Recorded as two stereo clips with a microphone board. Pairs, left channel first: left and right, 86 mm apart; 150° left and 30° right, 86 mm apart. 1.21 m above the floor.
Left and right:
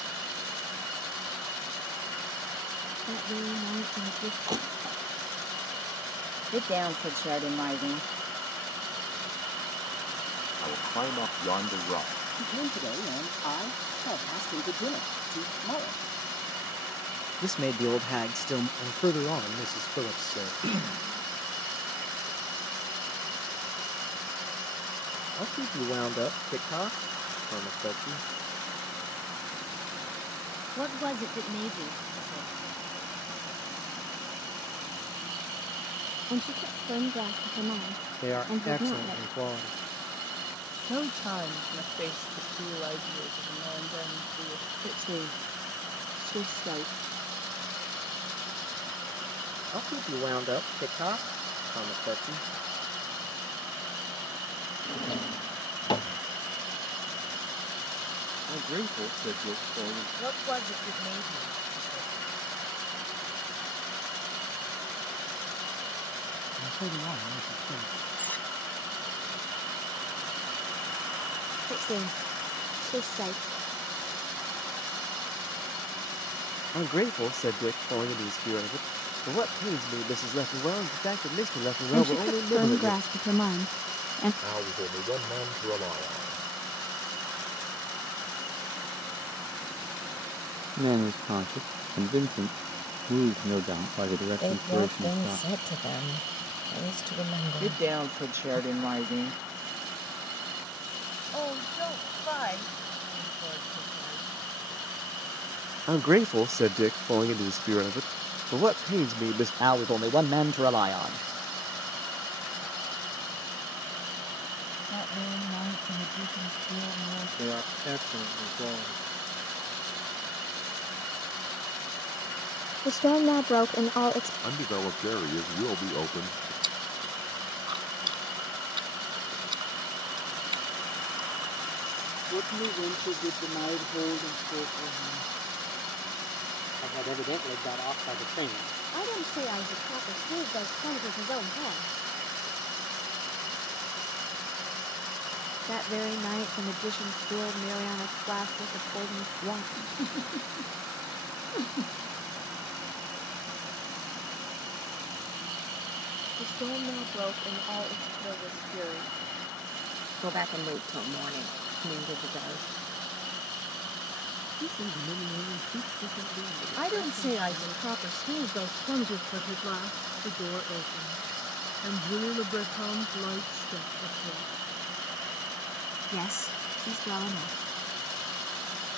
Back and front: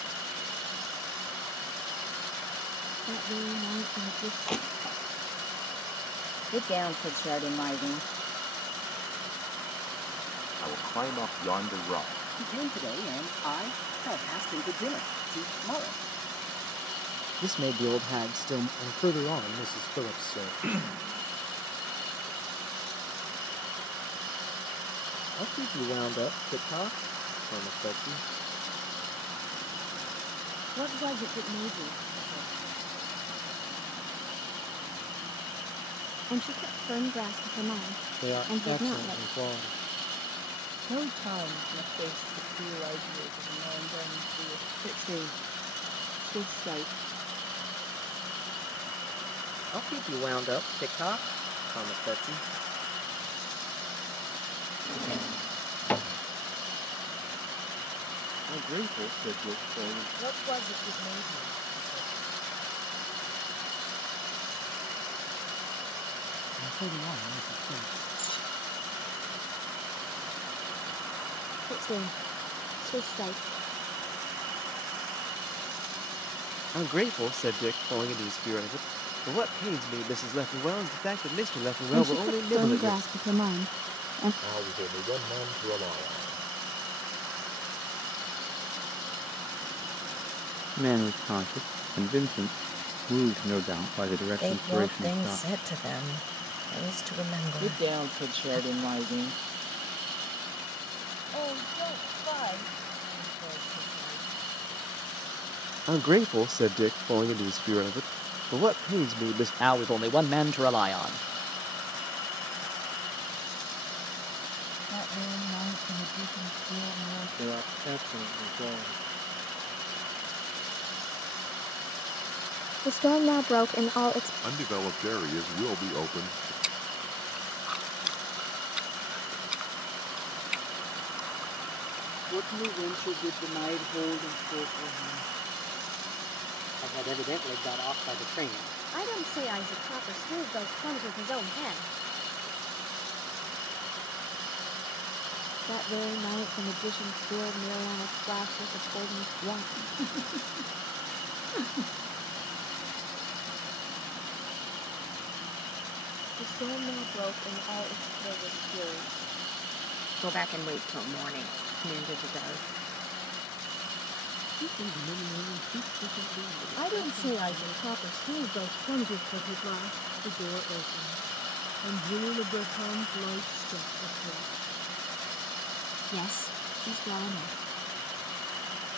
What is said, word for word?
That very nice, and just sit down, said Sheridan, rising. I will climb up yonder rock. He came today, and I have asked him to dinner tomorrow. This made the old hag still... And further on, Missus Phillips said, I'll keep you wound up, Tick-Tock, promised Betsy. What was it that made you? And she kept firm grasp of her mind. They are excellent in quality. No time must face the cruel ideas of a man burning to be a Trixie. Just right. I'll keep you wound up, Tick-Tock, promised Betsy. How grateful, said George Corwin. What was it that made you? He said. And further on, Missus Phillips. Trixie, just right. I'm grateful, said Dick, falling into the spirit of it. But what pains me, Missus Leffingwell, is the fact that Mister Leffingwell will only nibble at you. And she kept firm grasp of her mind. And now we've only one man to rely on. The man was conscious, and Vincent, moved no doubt by the direct They'd inspiration of things said to them, things to remember. Sit down, said Sheridan, rising. Oh, don't fight, implored Pritchard. I'm grateful, said Dick, falling into the spirit of it. But what pains me, Miss... Now we've only one man to rely on. That very night, the magician still knelt. They are excellent in quality. The storm now broke in all its... Undeveloped areas will be opened. What new venture did the night hold in store for him? I had evidently got off by the train. I don't say Isaac Copper squeezed those plums with his own hand. That very night, the magician filled Mariana's flask with the poisonous wine. The storm now broke in all its pitiless fury. Go back and wait till morning, commanded the guard. This is mini-mini too frequently. I don't say Isaac Copper squeezed those plums with... But at last the door opened, and Julie Le Breton's light step approached. Yes, she's well enough.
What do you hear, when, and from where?
3.1 s a woman speaking: 80° right
4.5 s crushing: 130° right
6.5 s a woman speaking: 150° right
10.6 s a man speaking: 95° left
12.4 s a man speaking: 85° left
17.4 s a man speaking: 5° left
18.8 s a man speaking: 125° left
20.6 s throat clearing: 100° right
25.4 s a man speaking: 155° left
30.8 s a woman speaking: 5° right
36.3 s a woman speaking: 110° right
38.2 s a man speaking: 145° left
40.9 s a woman speaking: 10° right
44.8 s a woman speaking: 100° right
49.7 s a man speaking: 120° right
54.9 s a drawer: 80° left
58.5 s a man speaking: 55° right
60.2 s a woman speaking: 165° left
66.6 s a man speaking: 145° left
68.2 s cutlery clinking: 160° left
71.7 s a woman speaking: 175° right
76.7 s a man speaking: 65° left
81.9 s a woman speaking: 15° left
84.4 s a man speaking: 25° right
90.8 s a man speaking: 105° right
94.4 s a woman speaking: 65° left
97.6 s a woman speaking: 30° right
101.3 s a woman speaking: 155° left
105.9 s a man speaking: 50° right
109.6 s a man speaking: 115° right
114.9 s a woman speaking: 110° left
117.4 s a man speaking: 20° right
122.8 s a woman speaking: 95° left
124.4 s a man speaking: 50° left
126.6 s chewing: 110° right
132.3 s a woman speaking: 90° left
136.8 s a man speaking: 100° left
138.9 s a woman speaking: 65° left
145.7 s a woman speaking: 170° left
149.8 s a giggle: 70° left
156.4 s a woman speaking: 165° right
160.2 s a woman speaking: 130° right
164.6 s a man speaking: straight behind
166.8 s a woman speaking: straight behind
169.3 s a woman speaking: 150° left
176.1 s a woman speaking: 150° left